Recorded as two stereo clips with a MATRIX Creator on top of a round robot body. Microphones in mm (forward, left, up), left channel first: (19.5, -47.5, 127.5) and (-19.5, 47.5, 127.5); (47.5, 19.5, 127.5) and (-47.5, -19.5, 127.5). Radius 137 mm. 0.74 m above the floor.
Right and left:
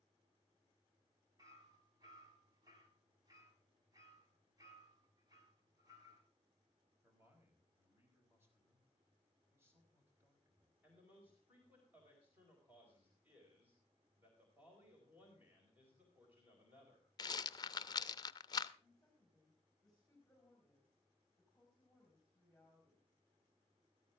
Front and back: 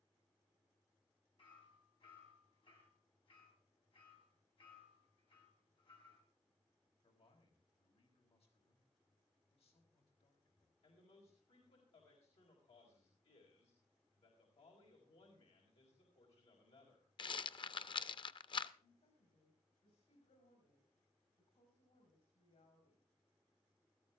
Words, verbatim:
Hermione, read your muscular. Consult with the doctor. And the most frequent of external causes is that the folly of one man is the fortune of another. And secondly, the stupider one is, the closer one is to reality.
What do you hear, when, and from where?
1.4 s hammering: 60° left, 5 m
7.0 s a man speaking: 45° left, 4.5 m
10.8 s a man speaking: 40° left, 4.5 m
17.2 s a rattle: 15° right, 0.7 m
18.8 s a woman speaking: 20° left, 5 m